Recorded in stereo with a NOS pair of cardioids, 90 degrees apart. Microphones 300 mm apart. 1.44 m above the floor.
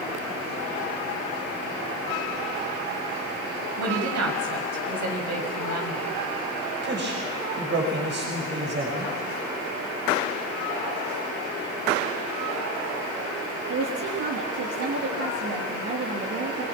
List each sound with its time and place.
3.8 s a woman speaking: 70° right, 7 m
6.8 s a man speaking: 40° right, 6 m
13.7 s a woman speaking: 55° right, 3 m